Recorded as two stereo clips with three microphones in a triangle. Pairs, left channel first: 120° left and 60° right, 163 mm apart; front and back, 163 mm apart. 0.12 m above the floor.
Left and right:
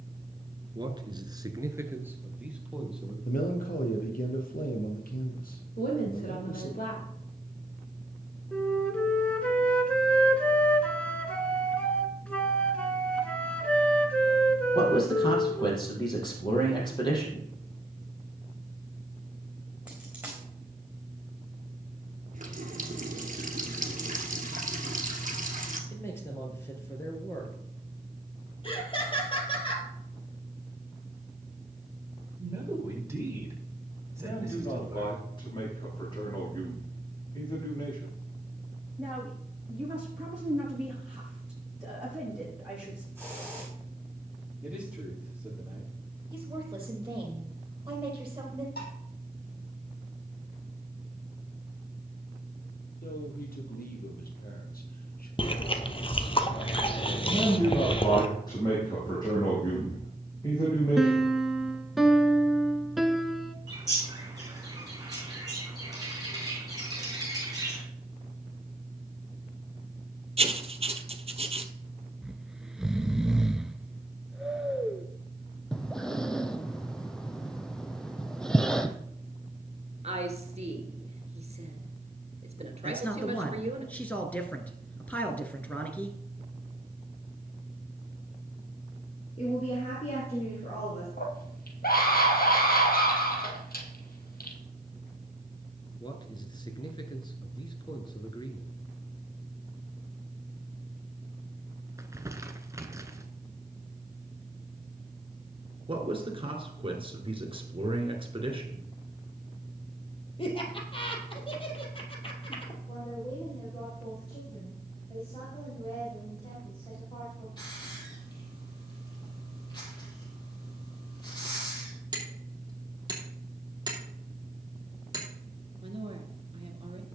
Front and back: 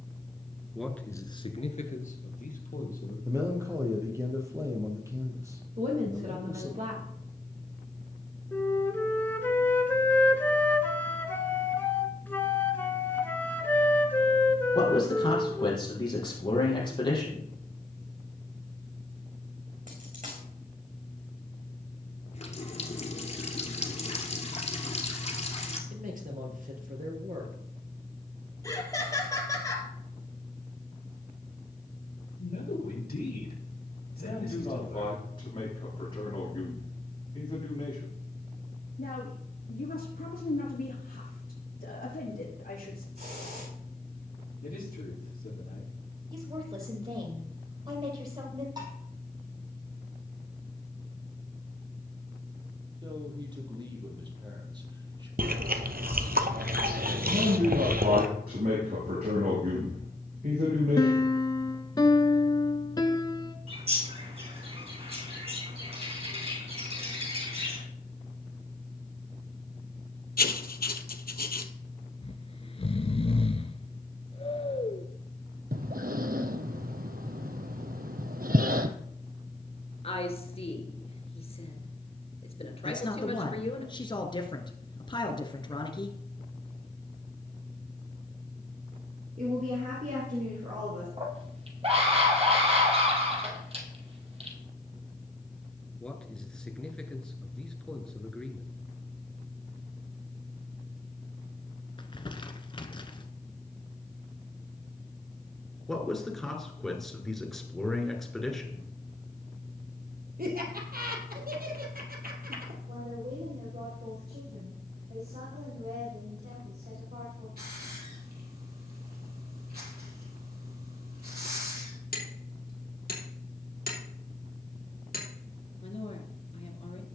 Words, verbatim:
What is the significance of these points? The melancholia began to flame on the canvas. The women sit on the men's lap. What was the consequence of these exploring expeditions? It makes them unfit for their work. No, indeed. Men do not want to make a fraternal union. He's a new nation. Now, you must promise me not to be huffed, uh, offended, I should say. It is truth, said the knight. He's worthless and vain. Why make yourself mit- So he took leave of his parents. Men do not want to make a fraternal union. He's a new nation. I see, he said. It's been a trifle too much for you. And she's all different. A pile different, Ronicky. It will be a happy afternoon for all of us. What is the significance of these points of agreement? What was the consequence of these exploring expeditions? While their women had brought forth children, they suckled and reared in the temple set apart for...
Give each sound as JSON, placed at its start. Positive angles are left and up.
{"t": 0.8, "sound": "a man speaking", "azimuth_deg": -95, "distance_m": 1.2}
{"t": 3.2, "sound": "a man speaking", "azimuth_deg": 110, "distance_m": 2.5}
{"t": 5.8, "sound": "a woman speaking", "azimuth_deg": 145, "distance_m": 4.5}
{"t": 8.5, "sound": "a flute", "azimuth_deg": 50, "distance_m": 1.0}
{"t": 14.8, "sound": "a man speaking", "azimuth_deg": 60, "distance_m": 4.5}
{"t": 19.9, "sound": "a dropped coin", "azimuth_deg": -145, "distance_m": 4.0}
{"t": 22.3, "sound": "a running tap", "azimuth_deg": -35, "distance_m": 1.7}
{"t": 25.9, "sound": "a man speaking", "azimuth_deg": -170, "distance_m": 2.5}
{"t": 28.6, "sound": "laughter", "azimuth_deg": 65, "distance_m": 3.0}
{"t": 32.4, "sound": "a man speaking", "azimuth_deg": 10, "distance_m": 5.0}
{"t": 34.2, "sound": "a man speaking", "azimuth_deg": 60, "distance_m": 6.5}
{"t": 39.0, "sound": "a woman speaking", "azimuth_deg": 25, "distance_m": 6.0}
{"t": 43.1, "sound": "a hiss", "azimuth_deg": -160, "distance_m": 7.5}
{"t": 44.6, "sound": "a man speaking", "azimuth_deg": 20, "distance_m": 6.0}
{"t": 46.3, "sound": "a woman speaking", "azimuth_deg": -135, "distance_m": 3.0}
{"t": 48.8, "sound": "dishes clattering", "azimuth_deg": 115, "distance_m": 3.5}
{"t": 53.0, "sound": "a man speaking", "azimuth_deg": 120, "distance_m": 3.0}
{"t": 55.4, "sound": "chewing", "azimuth_deg": 170, "distance_m": 0.9}
{"t": 57.3, "sound": "a man speaking", "azimuth_deg": 180, "distance_m": 6.0}
{"t": 61.0, "sound": "a piano", "azimuth_deg": 25, "distance_m": 0.6}
{"t": 63.7, "sound": "a bird", "azimuth_deg": -130, "distance_m": 3.0}
{"t": 70.4, "sound": "writing", "azimuth_deg": -10, "distance_m": 0.9}
{"t": 72.2, "sound": "snoring", "azimuth_deg": 25, "distance_m": 0.6}
{"t": 75.7, "sound": "breathing", "azimuth_deg": -155, "distance_m": 0.8}
{"t": 80.0, "sound": "a woman speaking", "azimuth_deg": -35, "distance_m": 2.0}
{"t": 82.8, "sound": "a man speaking", "azimuth_deg": 45, "distance_m": 1.6}
{"t": 89.4, "sound": "a woman speaking", "azimuth_deg": 155, "distance_m": 3.0}
{"t": 91.2, "sound": "a scream", "azimuth_deg": 130, "distance_m": 3.0}
{"t": 96.0, "sound": "a man speaking", "azimuth_deg": 80, "distance_m": 1.4}
{"t": 102.0, "sound": "crumpling", "azimuth_deg": -10, "distance_m": 0.9}
{"t": 105.9, "sound": "a man speaking", "azimuth_deg": -85, "distance_m": 2.0}
{"t": 110.4, "sound": "laughter", "azimuth_deg": 175, "distance_m": 2.5}
{"t": 112.9, "sound": "a woman speaking", "azimuth_deg": 175, "distance_m": 5.0}
{"t": 117.6, "sound": "a hiss", "azimuth_deg": 180, "distance_m": 4.5}
{"t": 122.1, "sound": "hammering", "azimuth_deg": 5, "distance_m": 3.0}
{"t": 125.8, "sound": "a woman speaking", "azimuth_deg": -25, "distance_m": 1.9}